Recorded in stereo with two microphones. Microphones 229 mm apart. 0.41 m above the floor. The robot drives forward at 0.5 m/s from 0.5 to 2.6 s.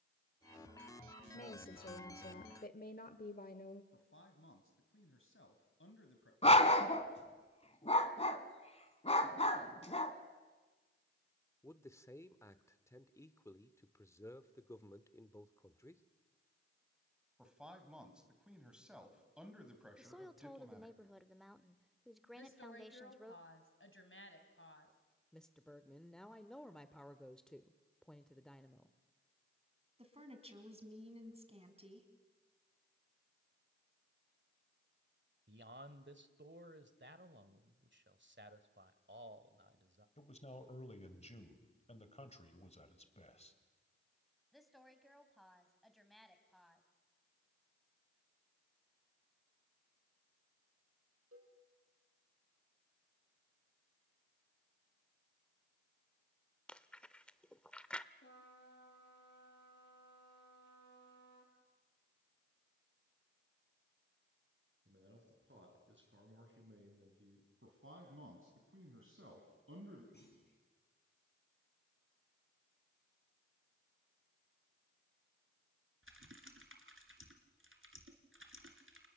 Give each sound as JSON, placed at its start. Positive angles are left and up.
{"t": 1.3, "sound": "a woman speaking", "side_deg": 35, "distance_m": 1.3}
{"t": 3.9, "sound": "a man speaking", "side_deg": 65, "distance_m": 2.5}
{"t": 6.4, "sound": "a dog barking", "side_deg": 25, "distance_m": 1.5}
{"t": 11.6, "sound": "a man speaking", "side_deg": 10, "distance_m": 0.9}
{"t": 17.4, "sound": "a man speaking", "side_deg": -5, "distance_m": 3.0}
{"t": 20.0, "sound": "a woman speaking", "side_deg": 0, "distance_m": 0.9}
{"t": 22.4, "sound": "a woman speaking", "side_deg": 60, "distance_m": 3.5}
{"t": 25.3, "sound": "a woman speaking", "side_deg": 5, "distance_m": 0.9}
{"t": 30.0, "sound": "a woman speaking", "side_deg": -25, "distance_m": 3.0}
{"t": 35.5, "sound": "a man speaking", "side_deg": -50, "distance_m": 1.5}
{"t": 40.2, "sound": "a man speaking", "side_deg": 30, "distance_m": 2.5}
{"t": 44.5, "sound": "a woman speaking", "side_deg": 0, "distance_m": 2.5}
{"t": 51.3, "sound": "a cowbell", "side_deg": -70, "distance_m": 5.5}
{"t": 56.7, "sound": "chewing", "side_deg": 5, "distance_m": 0.8}
{"t": 58.2, "sound": "a trumpet", "side_deg": 50, "distance_m": 5.0}
{"t": 64.8, "sound": "a man speaking", "side_deg": -55, "distance_m": 6.0}
{"t": 67.6, "sound": "a man speaking", "side_deg": -65, "distance_m": 4.0}
{"t": 70.1, "sound": "a clunk", "side_deg": 45, "distance_m": 6.5}
{"t": 76.0, "sound": "typing on a keyboard", "side_deg": -65, "distance_m": 3.0}